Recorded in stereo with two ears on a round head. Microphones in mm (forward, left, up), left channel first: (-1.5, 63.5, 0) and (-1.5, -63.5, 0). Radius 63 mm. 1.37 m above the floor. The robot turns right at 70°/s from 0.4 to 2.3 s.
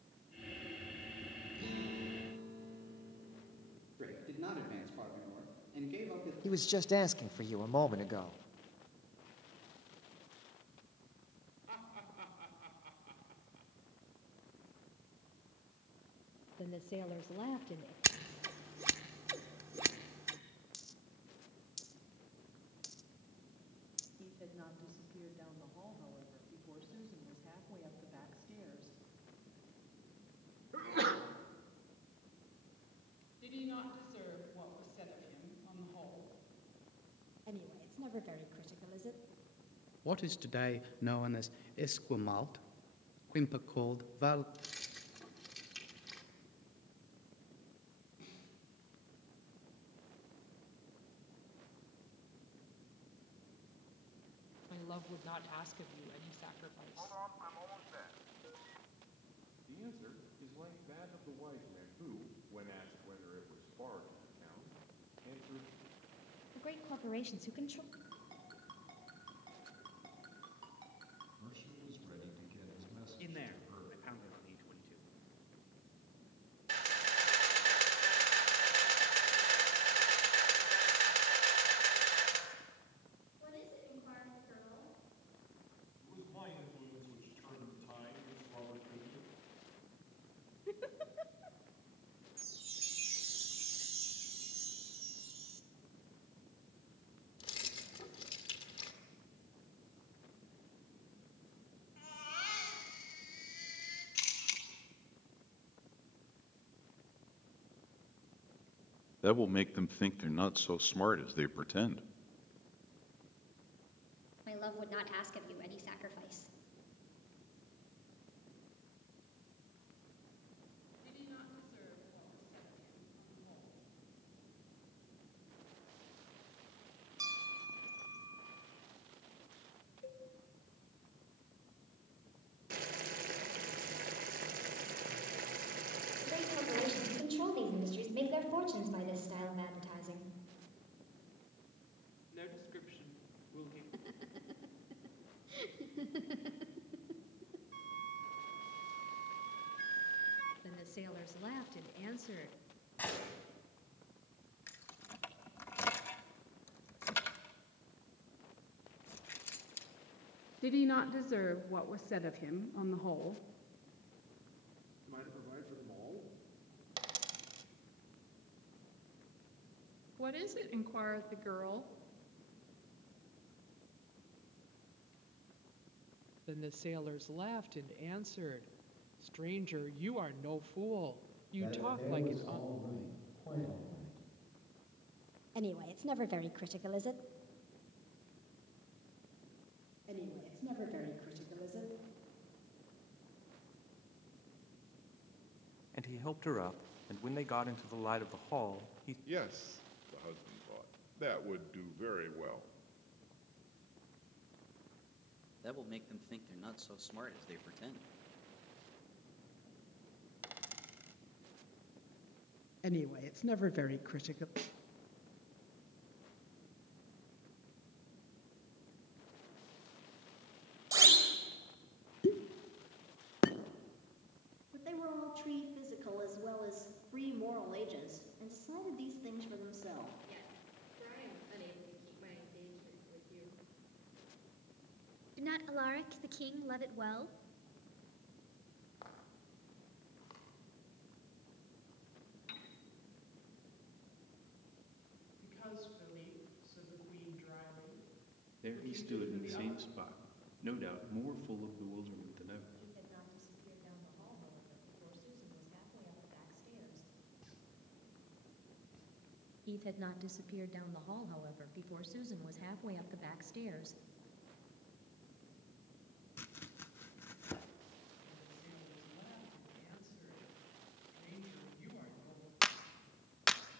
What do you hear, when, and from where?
1.6 s a guitar: 150° right, 6 m; by 3.8 s 95° right, 6 m
4.0 s a man speaking: 50° right (ahead or behind), 3.5 m
6.4 s a man speaking: 25° left (ahead or behind), 0.6 m
11.7 s laughter: 70° right (ahead or behind), 4 m
16.6 s a woman speaking: 40° left (ahead or behind), 0.7 m
18.0 s scissors: 20° right (ahead or behind), 1.0 m
20.7 s a dropped coin: centre (ahead or behind), 1.0 m
24.2 s a woman speaking: 10° right (ahead or behind), 3 m
30.7 s a sneeze: 80° right, 2.5 m
33.4 s a woman speaking: 45° left (ahead or behind), 6.5 m
37.5 s a woman speaking: 40° right (ahead or behind), 2 m
40.0 s a man speaking: 60° left (ahead or behind), 0.6 m
44.5 s keys jangling: centre (ahead or behind), 2.5 m
48.2 s a snare drum: 70° left (ahead or behind), 7 m
54.7 s a woman speaking: 35° left (ahead or behind), 1.3 m
57.0 s a man speaking: 15° right (ahead or behind), 1.8 m
59.7 s a man speaking: 35° right (ahead or behind), 2.5 m
66.5 s a woman speaking: 45° left (ahead or behind), 1.8 m
67.9 s a ringtone: 35° right (ahead or behind), 6.5 m
71.4 s a man speaking: 35° right (ahead or behind), 8 m
73.2 s a man speaking: 60° left (ahead or behind), 1.6 m
76.7 s a camera shutter: 55° right (ahead or behind), 2.5 m
83.4 s a woman speaking: 85° left, 7 m
86.0 s a man speaking: 15° left (ahead or behind), 9 m
90.7 s a giggle: 10° left (ahead or behind), 1.1 m
92.4 s a chime: 45° right (ahead or behind), 1.5 m
97.4 s keys jangling: 40° left (ahead or behind), 2.5 m
102.0 s a baby crying: 70° left (ahead or behind), 6 m
104.2 s a camera shutter: 80° left, 4 m
109.2 s a man speaking: 10° left (ahead or behind), 0.5 m
114.5 s a woman speaking: 60° left (ahead or behind), 3 m
121.0 s a woman speaking: 70° left (ahead or behind), 7 m
127.2 s a bell: 25° right (ahead or behind), 3 m
130.0 s a cowbell: 85° left, 3 m
132.7 s boiling: 65° right (ahead or behind), 0.9 m
136.2 s a woman speaking: 40° right (ahead or behind), 5 m
142.3 s a woman speaking: 65° left (ahead or behind), 4 m
143.9 s laughter: 30° right (ahead or behind), 1.2 m
147.7 s a flute: 60° right (ahead or behind), 0.9 m
150.6 s a woman speaking: 80° left, 1.6 m
153.0 s a gunshot: 10° left (ahead or behind), 5.5 m
154.7 s keys jangling: 15° left (ahead or behind), 1.1 m
160.6 s a woman speaking: 80° left, 0.9 m
165.1 s a man speaking: 55° right (ahead or behind), 3.5 m
167.0 s a dropped coin: 35° right (ahead or behind), 1.3 m
170.2 s a woman speaking: 80° right, 1.7 m
176.5 s a woman speaking: 40° right (ahead or behind), 0.7 m
181.6 s a man speaking: 25° left (ahead or behind), 7.5 m
185.6 s a woman speaking: 35° right (ahead or behind), 1.0 m
190.1 s a woman speaking: 45° right (ahead or behind), 3.5 m
195.9 s a man speaking: 20° left (ahead or behind), 0.8 m
199.3 s a man speaking: 55° right (ahead or behind), 1.0 m
205.6 s a man speaking: 5° right (ahead or behind), 1.3 m
210.4 s a dropped coin: 15° right (ahead or behind), 1.4 m
212.8 s a woman speaking: 75° left (ahead or behind), 0.6 m
214.6 s a snare drum: 55° right (ahead or behind), 0.9 m
220.9 s a siren: 25° right (ahead or behind), 6 m
222.2 s a pop: 75° left (ahead or behind), 0.8 m
224.7 s a woman speaking: 50° right (ahead or behind), 2.5 m
230.2 s a woman speaking: 65° right (ahead or behind), 4 m
235.4 s a woman speaking: 75° right (ahead or behind), 1.0 m
239.0 s footsteps: 35° left (ahead or behind), 8 m; by 240.4 s 30° left (ahead or behind), 8 m
242.5 s a piano: 65° left (ahead or behind), 3 m
245.4 s a woman speaking: 65° left (ahead or behind), 9 m
248.6 s a man speaking: 55° right (ahead or behind), 2 m
252.8 s a woman speaking: 55° right (ahead or behind), 6.5 m
257.4 s a pop: 5° right (ahead or behind), 3.5 m
259.7 s a woman speaking: 75° right (ahead or behind), 1.8 m
266.4 s chopping: 15° left (ahead or behind), 0.7 m
268.2 s a woman speaking: 65° left (ahead or behind), 8.5 m
272.6 s a clap: 5° left (ahead or behind), 1.0 m